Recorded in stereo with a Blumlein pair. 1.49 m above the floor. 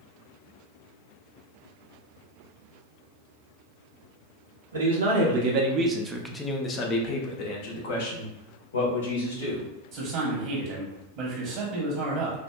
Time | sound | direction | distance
4.7 | a man speaking | 65° right | 1.0 m
9.9 | a man speaking | 35° right | 1.1 m